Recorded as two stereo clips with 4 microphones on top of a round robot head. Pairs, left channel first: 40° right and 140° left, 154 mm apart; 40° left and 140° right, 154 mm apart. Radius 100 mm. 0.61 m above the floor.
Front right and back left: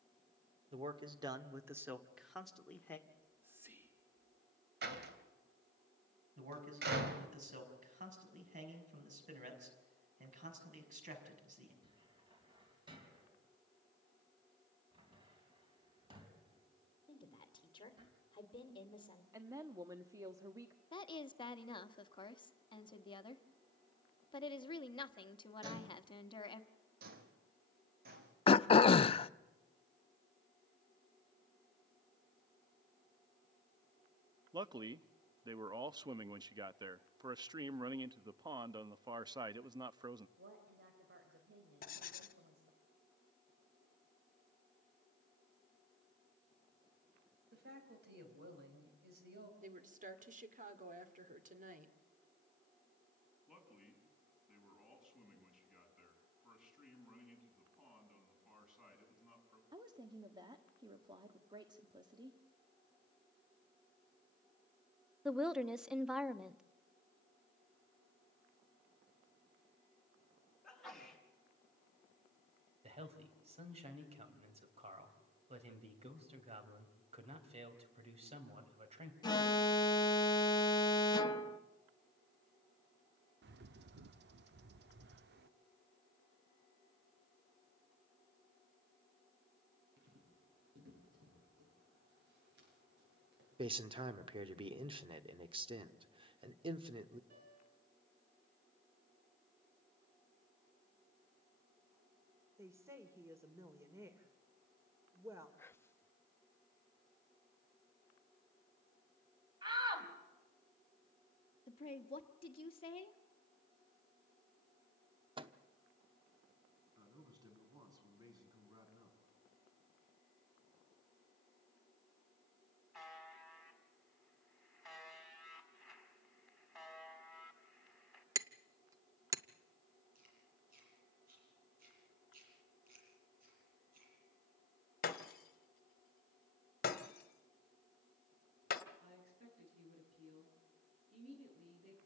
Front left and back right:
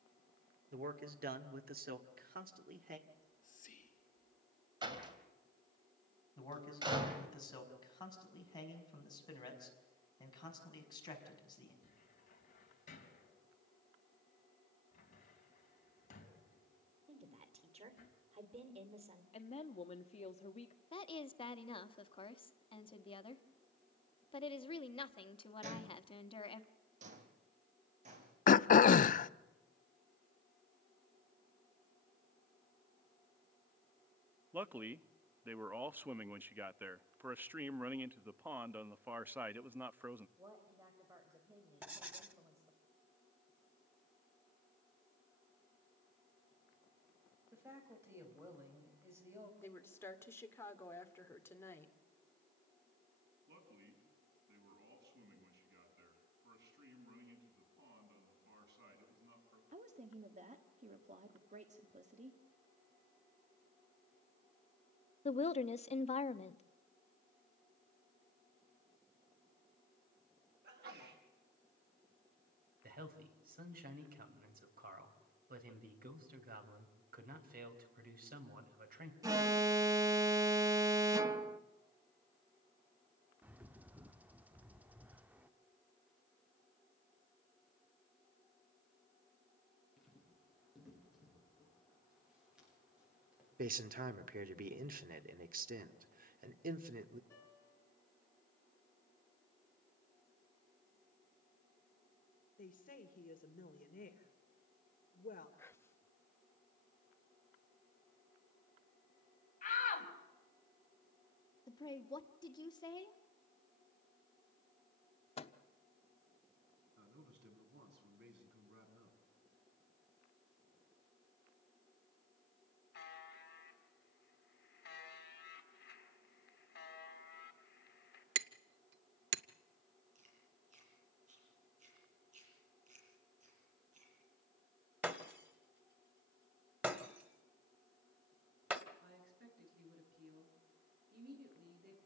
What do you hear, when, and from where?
0.7 s a man speaking: 165° right, 1.7 m; by 3.0 s 115° right, 1.6 m
3.1 s whispering: 65° left, 2.0 m
4.8 s a door slam: 155° left, 2.5 m
6.4 s a man speaking: 100° left, 6 m
11.8 s a cupboard door: 80° left, 3.5 m
17.1 s a woman speaking: 95° right, 2.5 m
19.3 s a woman speaking: 75° left, 1.1 m
20.9 s a woman speaking: 5° left, 1.3 m
25.6 s footsteps: 165° right, 0.6 m; by 28.4 s 170° left, 3.5 m
28.5 s throat clearing: 10° left, 0.6 m
34.5 s a man speaking: 155° left, 0.6 m
40.4 s a woman speaking: 145° left, 3 m
41.8 s writing: 65° right, 1.6 m
47.5 s a man speaking: 145° left, 5.5 m
49.6 s a woman speaking: 110° left, 2.5 m
53.5 s a man speaking: 130° right, 7 m
59.7 s a woman speaking: 160° right, 1.7 m
65.2 s a woman speaking: 55° left, 1.0 m
70.6 s a sneeze: 125° right, 6 m
72.8 s a man speaking: 170° right, 4 m
79.2 s an alarm: 85° right, 1.3 m
83.4 s a bird: 140° left, 0.6 m
90.0 s footsteps: 130° left, 10 m; by 94.0 s 135° left, 12.5 m
93.6 s a man speaking: 165° right, 1.5 m
97.3 s a piano: 110° left, 7 m
102.6 s a woman speaking: 70° left, 1.9 m
105.6 s whispering: straight ahead, 0.6 m
109.6 s a shout: 80° left, 3.5 m
111.7 s a woman speaking: 15° right, 1.2 m
115.4 s a microwave: 85° left, 1.1 m
117.0 s a man speaking: 150° right, 5.5 m
122.9 s a buzzer: 50° left, 3 m
128.3 s hammering: 145° right, 0.7 m
130.2 s chewing: 175° left, 8.5 m
135.0 s breaking glass: 60° right, 1.5 m
139.0 s a woman speaking: 170° right, 9 m